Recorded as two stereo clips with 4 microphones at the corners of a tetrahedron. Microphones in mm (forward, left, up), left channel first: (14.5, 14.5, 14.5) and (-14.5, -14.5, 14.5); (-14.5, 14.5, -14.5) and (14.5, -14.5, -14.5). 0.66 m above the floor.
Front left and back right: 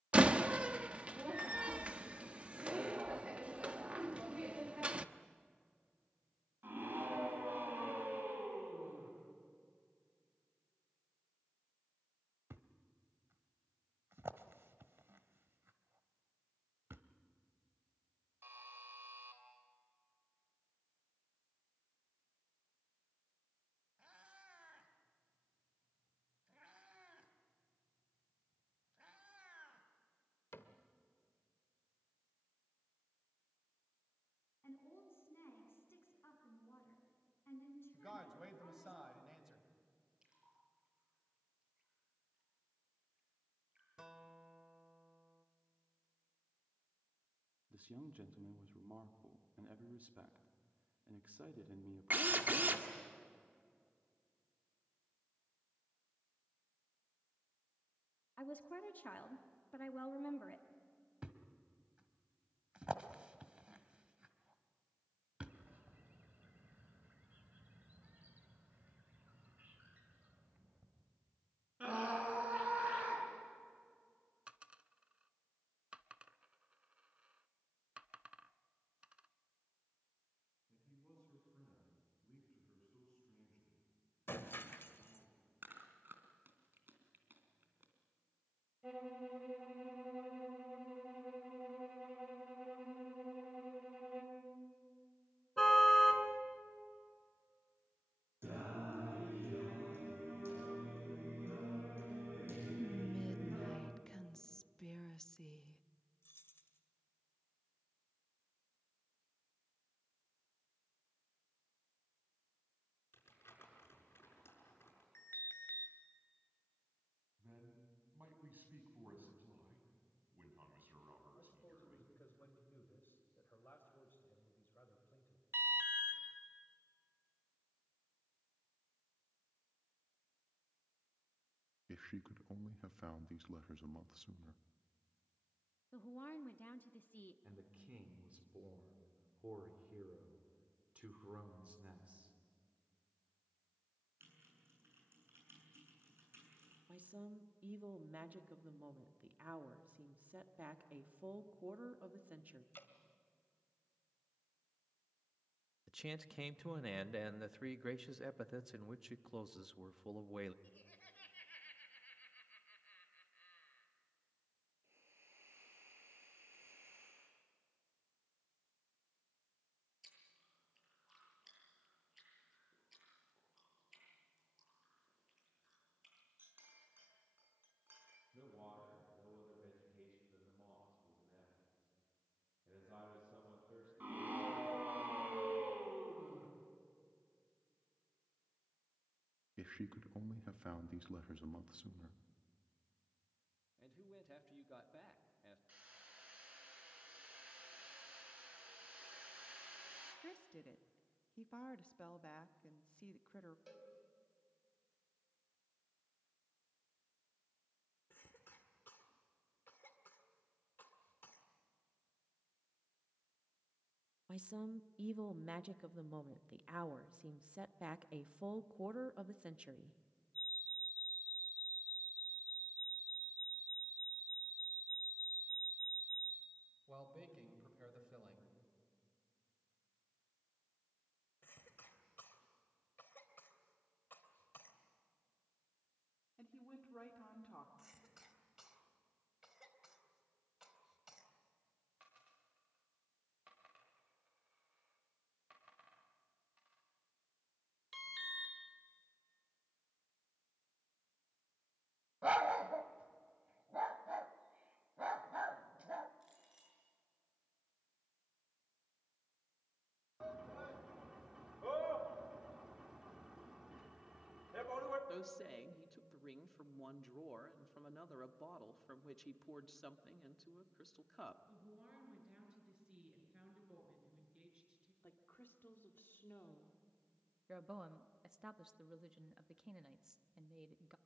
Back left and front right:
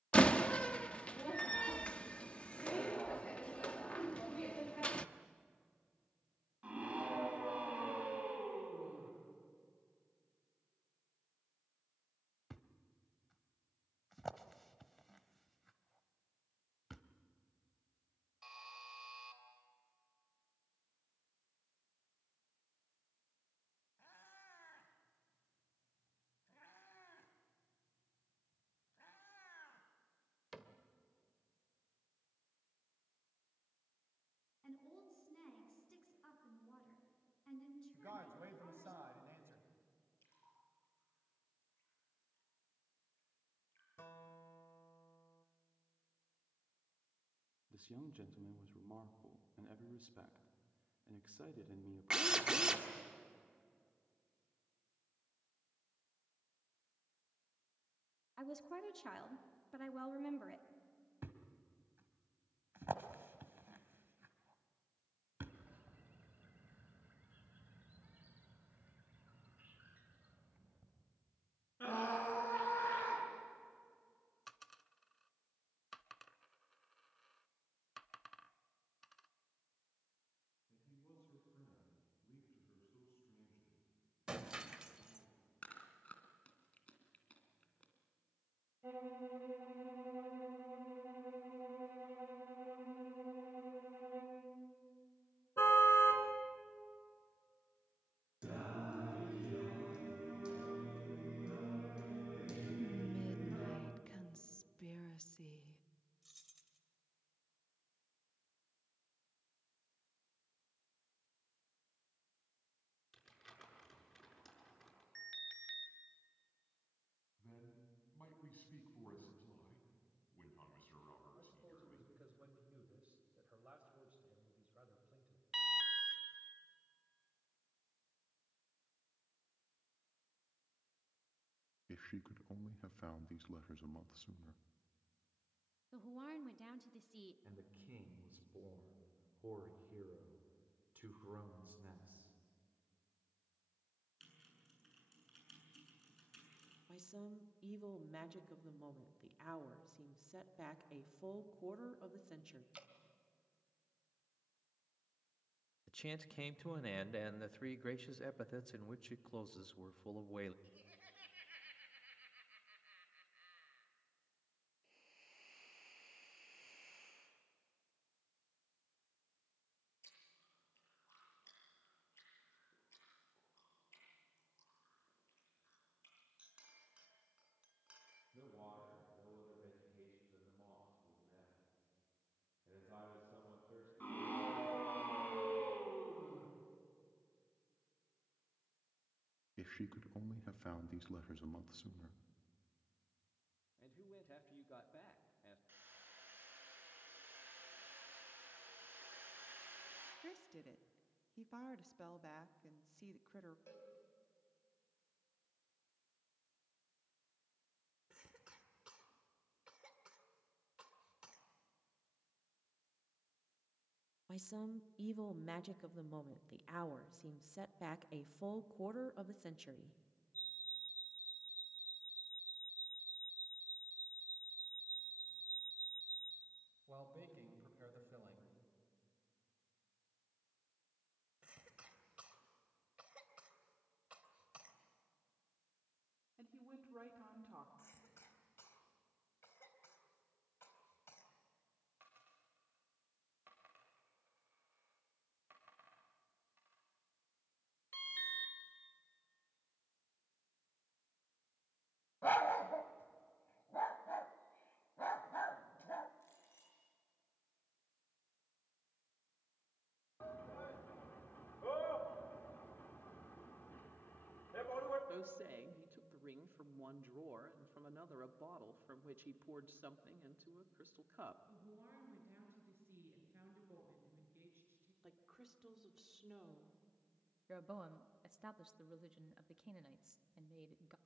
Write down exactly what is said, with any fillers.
An old snag sticks up in the water, and in turn... The guards waved them aside and answered. This young gentleman was remarkable in every respect, and excited in me a... I was quite a child, but I well remember it. And he was her friend, linked to her so strangely. Midnight Conspiracy. Then might we speak for a supply? Went on Mister Roberts I suppose eagerly. It was because Wendy knew this, that her last words to him were these rather plaintive. If she could only have found these letters a month sooner. The Huarn went down to the sea, and a king was born, hoary hero, to Hron's nest. By some evil magic of the moment, the hour seemed set back a full quarter of a century. The chant came to an end, and the three gracious epithets in which it closes were full of wailing. No water, no other vegetation than the moss was now. And as I was somewhat thirsty... If she could only have found these letters a month sooner. And who went after you got back? Asked... Chris did it. He fired a spell back and see the critter... By some evil magic of the moment, the hour seemed set back a full quarter of a century. While baking, prepare the filling. And he went right on talking. So saying, he took the ring from one drawer and from another a bottle from which he poured something into a crystal cup. The Huarn went down to the sea and found a boatman who engaged to take like crystals of snow. Jeroboam established the religion of the Canaanites and made God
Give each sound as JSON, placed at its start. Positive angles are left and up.
{"t": 0.1, "sound": "a door slam", "azimuth_deg": 180, "distance_m": 0.8}
{"t": 6.6, "sound": "a scream", "azimuth_deg": -105, "distance_m": 5.0}
{"t": 12.5, "sound": "a thud", "azimuth_deg": -140, "distance_m": 1.1}
{"t": 18.4, "sound": "a buzzer", "azimuth_deg": -125, "distance_m": 3.0}
{"t": 24.0, "sound": "a cat meowing", "azimuth_deg": 165, "distance_m": 2.5}
{"t": 30.5, "sound": "a cupboard door", "azimuth_deg": 45, "distance_m": 1.5}
{"t": 34.6, "sound": "a woman speaking", "azimuth_deg": 65, "distance_m": 6.5}
{"t": 37.9, "sound": "a man speaking", "azimuth_deg": -55, "distance_m": 4.0}
{"t": 40.2, "sound": "a splash", "azimuth_deg": 160, "distance_m": 5.5}
{"t": 44.0, "sound": "a guitar", "azimuth_deg": 150, "distance_m": 1.4}
{"t": 47.7, "sound": "a man speaking", "azimuth_deg": -95, "distance_m": 1.3}
{"t": 52.1, "sound": "a drill", "azimuth_deg": -115, "distance_m": 2.0}
{"t": 58.4, "sound": "a woman speaking", "azimuth_deg": 60, "distance_m": 1.3}
{"t": 61.2, "sound": "a thud", "azimuth_deg": -75, "distance_m": 1.5}
{"t": 65.5, "sound": "a bird", "azimuth_deg": -90, "distance_m": 4.0}
{"t": 71.8, "sound": "a scream", "azimuth_deg": 170, "distance_m": 9.5}
{"t": 74.5, "sound": "a dropped coin", "azimuth_deg": -140, "distance_m": 0.6}
{"t": 80.7, "sound": "a man speaking", "azimuth_deg": 130, "distance_m": 8.0}
{"t": 84.3, "sound": "breaking glass", "azimuth_deg": 25, "distance_m": 1.8}
{"t": 85.6, "sound": "chewing", "azimuth_deg": -165, "distance_m": 2.5}
{"t": 88.8, "sound": "a violin", "azimuth_deg": -70, "distance_m": 4.0}
{"t": 95.6, "sound": "a car horn", "azimuth_deg": 120, "distance_m": 3.5}
{"t": 98.4, "sound": "singing", "azimuth_deg": -110, "distance_m": 8.5}
{"t": 102.8, "sound": "whispering", "azimuth_deg": 100, "distance_m": 0.5}
{"t": 106.2, "sound": "keys jangling", "azimuth_deg": 40, "distance_m": 2.0}
{"t": 113.1, "sound": "crumpling", "azimuth_deg": 50, "distance_m": 7.0}
{"t": 115.2, "sound": "an alarm", "azimuth_deg": 60, "distance_m": 2.5}
{"t": 117.4, "sound": "a man speaking", "azimuth_deg": -175, "distance_m": 5.0}
{"t": 121.3, "sound": "a man speaking", "azimuth_deg": 20, "distance_m": 3.0}
{"t": 125.5, "sound": "an alarm", "azimuth_deg": -125, "distance_m": 3.5}
{"t": 131.9, "sound": "a man speaking", "azimuth_deg": 160, "distance_m": 0.6}
{"t": 135.9, "sound": "a woman speaking", "azimuth_deg": 45, "distance_m": 0.9}
{"t": 137.4, "sound": "a man speaking", "azimuth_deg": -85, "distance_m": 2.5}
{"t": 144.2, "sound": "typing on a keyboard", "azimuth_deg": -140, "distance_m": 8.0}
{"t": 146.9, "sound": "a woman speaking", "azimuth_deg": -115, "distance_m": 1.3}
{"t": 152.7, "sound": "dripping", "azimuth_deg": 15, "distance_m": 2.0}
{"t": 155.9, "sound": "a man speaking", "azimuth_deg": 165, "distance_m": 0.7}
{"t": 160.6, "sound": "laughter", "azimuth_deg": 0, "distance_m": 3.5}
{"t": 164.8, "sound": "a hiss", "azimuth_deg": -135, "distance_m": 5.5}
{"t": 170.0, "sound": "chewing", "azimuth_deg": 140, "distance_m": 10.0}
{"t": 176.4, "sound": "a clink", "azimuth_deg": -110, "distance_m": 5.5}
{"t": 178.3, "sound": "a man speaking", "azimuth_deg": -85, "distance_m": 9.5}
{"t": 184.0, "sound": "a scream", "azimuth_deg": 180, "distance_m": 7.5}
{"t": 189.6, "sound": "a man speaking", "azimuth_deg": -170, "distance_m": 0.9}
{"t": 193.8, "sound": "a man speaking", "azimuth_deg": 135, "distance_m": 1.4}
{"t": 195.7, "sound": "hammering", "azimuth_deg": -85, "distance_m": 7.5}
{"t": 200.2, "sound": "a woman speaking", "azimuth_deg": 55, "distance_m": 0.8}
{"t": 203.7, "sound": "a cowbell", "azimuth_deg": 140, "distance_m": 4.5}
{"t": 208.1, "sound": "a cough", "azimuth_deg": 20, "distance_m": 1.8}
{"t": 214.3, "sound": "a woman speaking", "azimuth_deg": -115, "distance_m": 0.7}
{"t": 220.3, "sound": "a fire alarm", "azimuth_deg": 105, "distance_m": 6.5}
{"t": 226.9, "sound": "a man speaking", "azimuth_deg": -70, "distance_m": 4.0}
{"t": 231.4, "sound": "a cough", "azimuth_deg": 15, "distance_m": 3.5}
{"t": 236.4, "sound": "a woman speaking", "azimuth_deg": -10, "distance_m": 1.9}
{"t": 237.8, "sound": "a cough", "azimuth_deg": 145, "distance_m": 4.0}
{"t": 242.0, "sound": "a dropped coin", "azimuth_deg": -80, "distance_m": 6.0}
{"t": 247.9, "sound": "an alarm", "azimuth_deg": 130, "distance_m": 4.5}
{"t": 252.2, "sound": "a dog barking", "azimuth_deg": 170, "distance_m": 0.9}
{"t": 256.2, "sound": "a clink", "azimuth_deg": 150, "distance_m": 8.5}
{"t": 260.2, "sound": "a shout", "azimuth_deg": 150, "distance_m": 2.0}
{"t": 265.1, "sound": "a woman speaking", "azimuth_deg": -40, "distance_m": 1.2}
{"t": 271.5, "sound": "a woman speaking", "azimuth_deg": -75, "distance_m": 8.5}
{"t": 275.0, "sound": "a woman speaking", "azimuth_deg": 35, "distance_m": 1.7}
{"t": 277.5, "sound": "a woman speaking", "azimuth_deg": -90, "distance_m": 0.8}